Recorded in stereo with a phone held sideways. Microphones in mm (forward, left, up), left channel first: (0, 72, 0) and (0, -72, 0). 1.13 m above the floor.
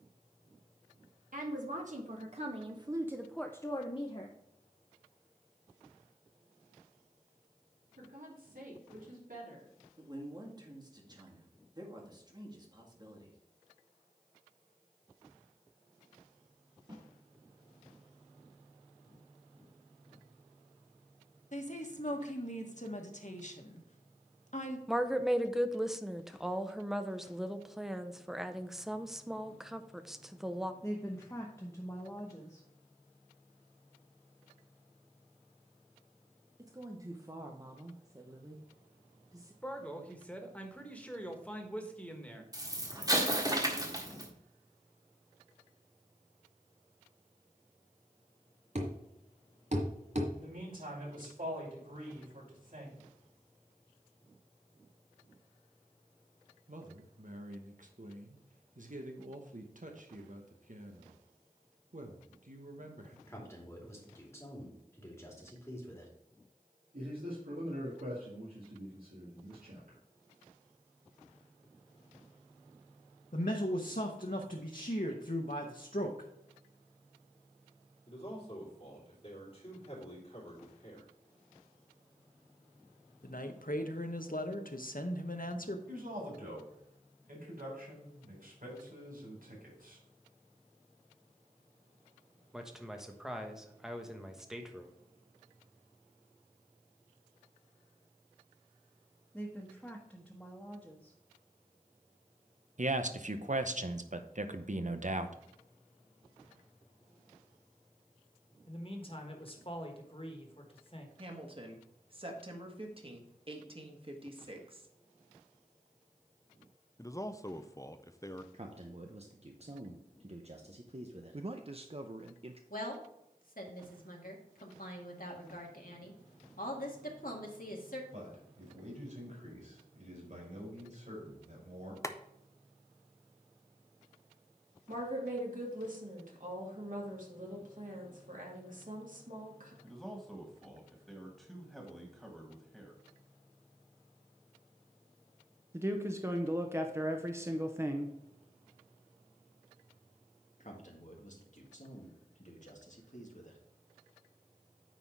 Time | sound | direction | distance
1.3 | a woman speaking | 65° right (ahead or behind) | 1.4 m
8.0 | a woman speaking | 80° right | 3.5 m
10.0 | a man speaking | 30° right (ahead or behind) | 1.9 m
16.9 | a snare drum | 35° right (ahead or behind) | 2.5 m
21.5 | a woman speaking | 55° left (ahead or behind) | 1.3 m
24.9 | a woman speaking | 5° right (ahead or behind) | 0.6 m
30.8 | a woman speaking | 20° left (ahead or behind) | 0.9 m
36.6 | a woman speaking | 25° right (ahead or behind) | 0.8 m
39.6 | a man speaking | 10° left (ahead or behind) | 1.3 m
42.5 | an explosion | 25° right (ahead or behind) | 1.5 m
48.8 | a thud | 50° right (ahead or behind) | 1.5 m
50.3 | a man speaking | 75° right (ahead or behind) | 5 m
56.7 | a man speaking | 65° right (ahead or behind) | 1.0 m
63.3 | a man speaking | 20° left (ahead or behind) | 2.5 m
66.9 | a man speaking | 80° right | 2.0 m
73.3 | a man speaking | 70° left (ahead or behind) | 0.9 m
78.1 | a man speaking | 40° left (ahead or behind) | 3.5 m
83.2 | a man speaking | 75° left (ahead or behind) | 0.9 m
85.9 | a man speaking | 75° right (ahead or behind) | 4 m
92.5 | a man speaking | 5° right (ahead or behind) | 1.1 m
99.3 | a woman speaking | 5° left (ahead or behind) | 1.0 m
102.8 | a man speaking | 60° right (ahead or behind) | 0.8 m
108.7 | a man speaking | 40° left (ahead or behind) | 1.3 m
111.2 | a woman speaking | 40° right (ahead or behind) | 1.5 m
117.0 | a man speaking | 20° left (ahead or behind) | 0.5 m
118.5 | a man speaking | 50° right (ahead or behind) | 0.8 m
121.3 | a man speaking | 45° right (ahead or behind) | 0.5 m
122.7 | a woman speaking | 75° left (ahead or behind) | 1.9 m
128.1 | a man speaking | 60° right (ahead or behind) | 4.5 m
132.0 | boiling | 20° left (ahead or behind) | 0.6 m
134.9 | a woman speaking | 65° right (ahead or behind) | 2.5 m
139.8 | a man speaking | 5° right (ahead or behind) | 1.6 m
145.7 | a man speaking | 20° right (ahead or behind) | 0.8 m
150.6 | a man speaking | 60° left (ahead or behind) | 1.9 m